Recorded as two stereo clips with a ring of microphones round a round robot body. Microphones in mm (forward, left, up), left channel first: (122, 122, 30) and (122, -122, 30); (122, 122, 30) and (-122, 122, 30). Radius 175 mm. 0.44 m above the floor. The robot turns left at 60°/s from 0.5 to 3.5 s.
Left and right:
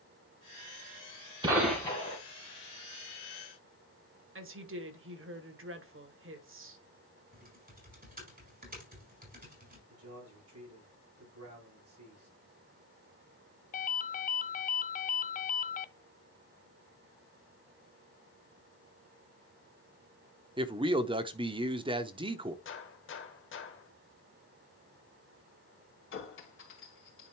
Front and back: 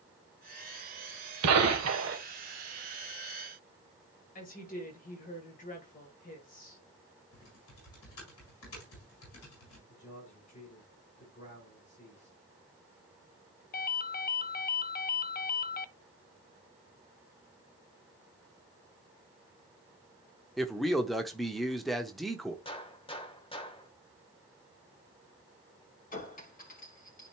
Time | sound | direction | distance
1.4 | a gunshot | 165° right | 1.8 m
4.3 | a woman speaking | 60° right | 1.7 m
7.3 | typing on a keyboard | 35° right | 4.5 m
9.9 | a man speaking | 65° right | 6.5 m
13.7 | a ringtone | 40° left | 0.6 m
20.6 | a man speaking | 90° right | 0.7 m
22.6 | a gunshot | 65° left | 1.8 m
26.1 | a clink | 55° left | 3 m